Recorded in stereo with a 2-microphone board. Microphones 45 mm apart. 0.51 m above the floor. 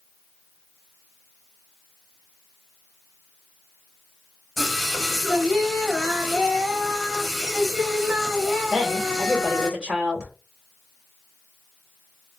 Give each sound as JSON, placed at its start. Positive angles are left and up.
{"t": 4.6, "sound": "singing", "side_deg": 5, "distance_m": 0.7}
{"t": 8.7, "sound": "a woman speaking", "side_deg": -20, "distance_m": 1.5}